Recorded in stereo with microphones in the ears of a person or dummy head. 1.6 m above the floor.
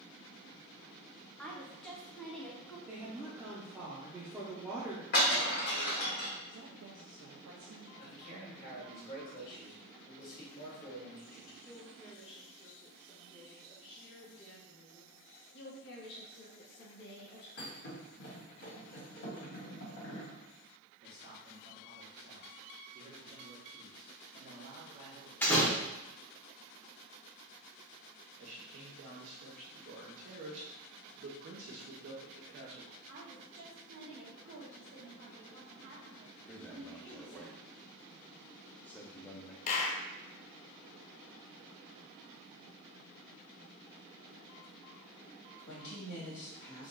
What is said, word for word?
I was just planning a cook. They had not gone far before the water... Is that necessary? I see. If Karen Carolyn's grateful issues, we will speak more fully in the future. You will perish in surfeit someday of sheer damnedness. You will perish in surfeit someday of... They stopped in front of all the stuff. He heard the number of keys, and then a loud rattle of keys. As she came down the steps to the garden terrace, the princess looked up at the castle. I was just planning a court to sit upon the one happened. Here's that not far away. Seventeen on the neck. Twenty minutes past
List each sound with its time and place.
1.4 s a woman speaking: 5° left (ahead or behind), 0.9 m
2.9 s a woman speaking: centre (ahead or behind), 0.7 m
5.1 s breaking glass: 55° left (ahead or behind), 1.4 m
6.5 s a woman speaking: 85° right, 0.7 m
8.0 s a man speaking: 50° left (ahead or behind), 1.9 m
11.6 s a woman speaking: 15° left (ahead or behind), 0.9 m
15.5 s a woman speaking: 60° left (ahead or behind), 1.1 m
17.6 s a thud: 60° left (ahead or behind), 1.8 m
21.0 s a man speaking: 30° right (ahead or behind), 1.1 m
25.4 s a door slam: 10° left (ahead or behind), 0.9 m
28.4 s a man speaking: 65° right (ahead or behind), 1.1 m
33.1 s a woman speaking: 55° right (ahead or behind), 1.0 m
36.5 s a man speaking: 10° left (ahead or behind), 0.7 m
39.7 s a clap: 45° left (ahead or behind), 0.5 m
45.7 s a woman speaking: 70° left (ahead or behind), 1.9 m